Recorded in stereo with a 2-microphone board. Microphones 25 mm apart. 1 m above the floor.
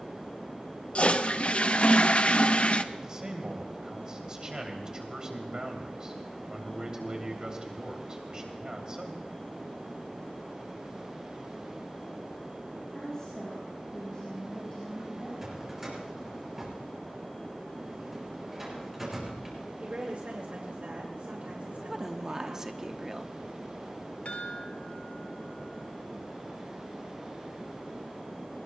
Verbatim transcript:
At the same moment, Constance Channing was traversing the Boundaries, on her way to Lady Augusta York's, where she had suddenly. As so, he was on the way to He rarely said a sentence that, sometimes he said. What a lie, said Gabriel.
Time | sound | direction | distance
0.9 | a toilet flushing | 50° left (ahead or behind) | 0.6 m
2.9 | a man speaking | 30° right (ahead or behind) | 2.5 m
12.9 | a woman speaking | 35° left (ahead or behind) | 6 m
15.4 | a drawer | 15° right (ahead or behind) | 5.5 m
19.8 | a woman speaking | 70° right (ahead or behind) | 2.0 m
21.9 | a woman speaking | 20° right (ahead or behind) | 0.7 m
24.2 | a chime | 60° left (ahead or behind) | 1.9 m